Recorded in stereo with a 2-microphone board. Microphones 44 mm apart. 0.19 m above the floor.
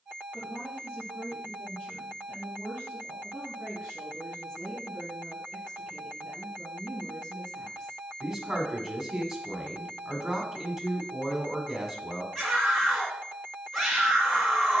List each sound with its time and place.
0.3 s a woman speaking: 35° left (ahead or behind), 2.5 m
3.2 s a woman speaking: 15° left (ahead or behind), 2.5 m
8.2 s a man speaking: 5° right (ahead or behind), 1.5 m
12.3 s a scream: centre (ahead or behind), 2 m